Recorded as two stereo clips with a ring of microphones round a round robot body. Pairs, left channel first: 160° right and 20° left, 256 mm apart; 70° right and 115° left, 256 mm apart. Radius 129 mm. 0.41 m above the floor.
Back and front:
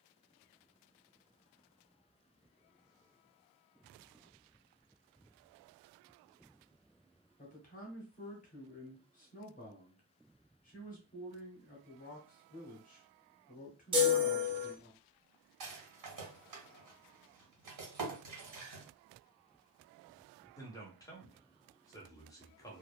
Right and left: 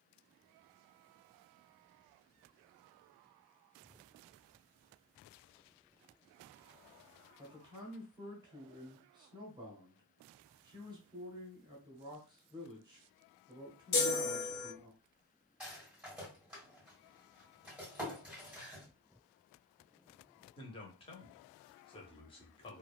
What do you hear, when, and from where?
7.4 s a man speaking: 175° left, 1.0 m
13.9 s a chime: 40° right, 0.9 m
15.6 s a rattle: 30° left, 1.7 m
20.6 s a man speaking: 100° right, 0.8 m